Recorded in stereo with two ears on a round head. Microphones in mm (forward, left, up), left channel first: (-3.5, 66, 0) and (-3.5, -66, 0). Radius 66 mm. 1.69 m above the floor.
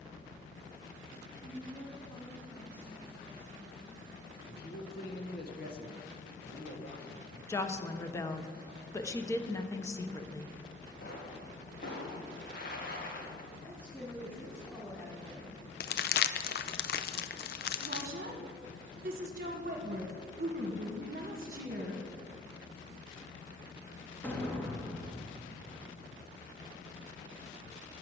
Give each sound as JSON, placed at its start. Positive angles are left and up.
{"t": 1.4, "sound": "a woman speaking", "side_deg": 10, "distance_m": 3.5}
{"t": 4.5, "sound": "a man speaking", "side_deg": 70, "distance_m": 1.9}
{"t": 7.5, "sound": "a woman speaking", "side_deg": 20, "distance_m": 0.9}
{"t": 11.0, "sound": "a pop", "side_deg": 65, "distance_m": 2.0}
{"t": 13.6, "sound": "a man speaking", "side_deg": 5, "distance_m": 3.0}
{"t": 15.8, "sound": "crumpling", "side_deg": 70, "distance_m": 0.6}
{"t": 17.8, "sound": "a woman speaking", "side_deg": -55, "distance_m": 1.4}
{"t": 24.2, "sound": "an explosion", "side_deg": 10, "distance_m": 1.7}